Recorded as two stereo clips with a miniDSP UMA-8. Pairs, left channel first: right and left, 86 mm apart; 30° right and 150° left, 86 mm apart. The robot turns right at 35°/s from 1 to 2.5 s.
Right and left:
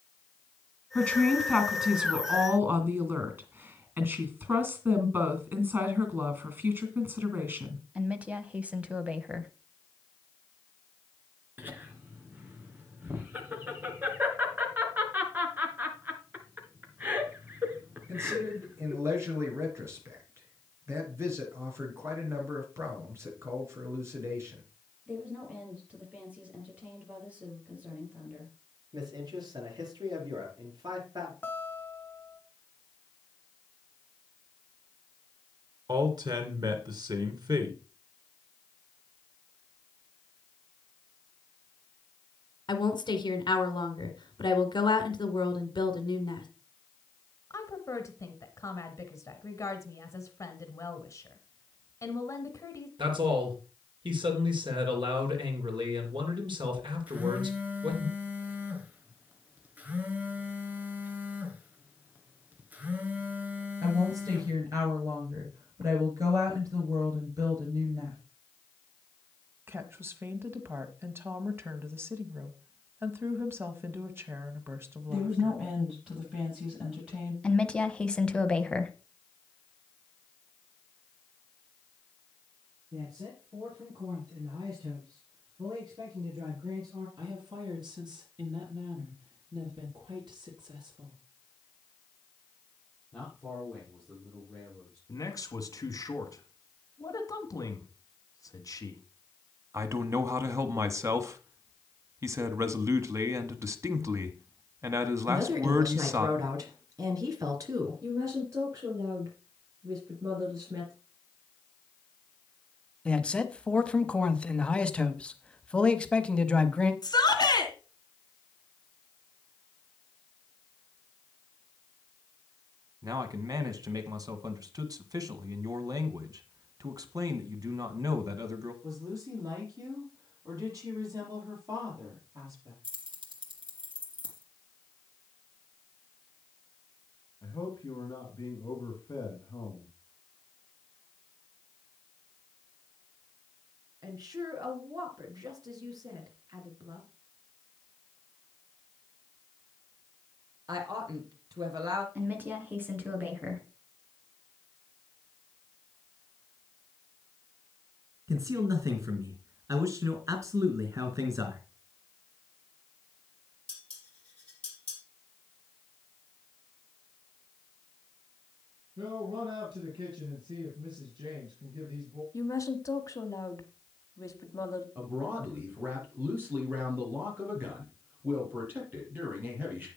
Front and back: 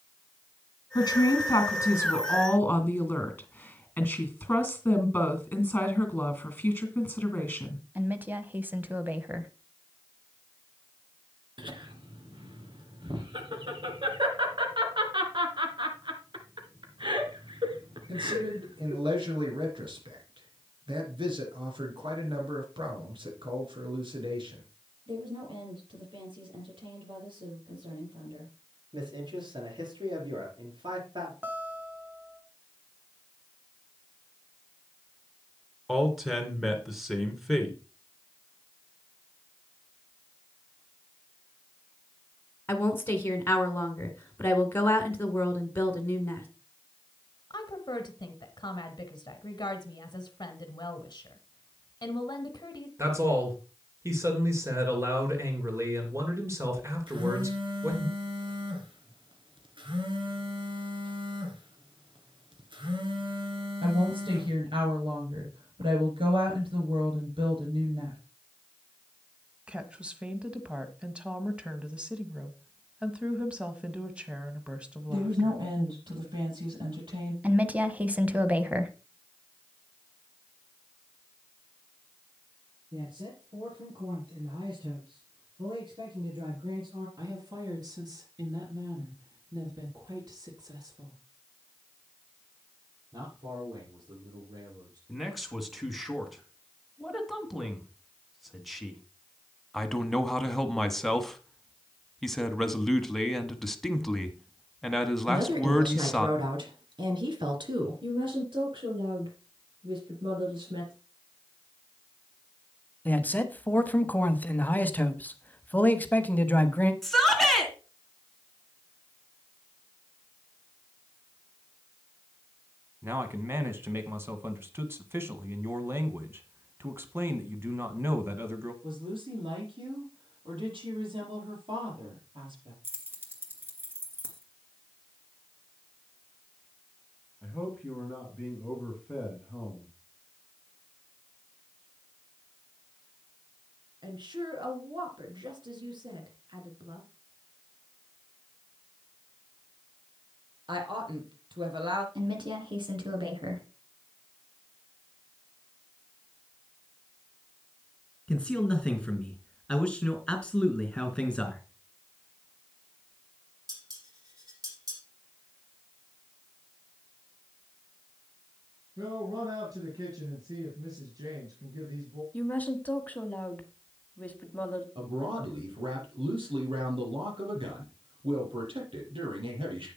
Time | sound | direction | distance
0.9 | a woman speaking | 15° right | 2.5 m
8.0 | a woman speaking | 130° left | 1.0 m
11.6 | laughter | 155° left | 2.5 m
18.1 | a man speaking | 145° left | 4 m
25.1 | a woman speaking | 165° left | 6 m
28.9 | a man speaking | 130° left | 4.5 m
31.4 | a guitar | 150° right | 1.6 m
35.9 | a man speaking | 60° left | 2.5 m
42.7 | a woman speaking | 90° right | 2.0 m
47.5 | a woman speaking | 55° right | 1.4 m
53.0 | a man speaking | 95° left | 3.5 m
57.1 | a phone buzzing | 160° left | 2.0 m
63.8 | a woman speaking | 140° left | 8 m
69.7 | a woman speaking | 85° left | 1.4 m
75.1 | a woman speaking | 170° left | 8 m
77.4 | a woman speaking | 155° right | 1.1 m
82.9 | a man speaking | 130° left | 3.5 m
87.2 | a woman speaking | 120° left | 4 m
93.1 | a man speaking | 175° right | 6 m
95.1 | a man speaking | 120° right | 2 m
99.7 | a man speaking | 55° left | 1.3 m
105.3 | a woman speaking | 130° left | 3 m
108.0 | a woman speaking | 140° left | 4.5 m
113.0 | a man speaking | 35° right | 1.0 m
117.0 | a shout | 115° right | 3 m
123.0 | a man speaking | 100° left | 1.6 m
128.8 | a woman speaking | 140° left | 6.5 m
132.8 | keys jangling | 85° left | 2.5 m
137.4 | a man speaking | 125° right | 2 m
144.0 | a woman speaking | 130° left | 3 m
150.7 | a woman speaking | 130° left | 3 m
152.2 | a woman speaking | 155° left | 3 m
158.3 | a man speaking | 50° left | 3 m
163.7 | dishes clattering | 165° right | 4.5 m
169.0 | a man speaking | 110° left | 4 m
172.3 | a woman speaking | 90° right | 1.5 m
174.9 | a man speaking | 155° left | 5.5 m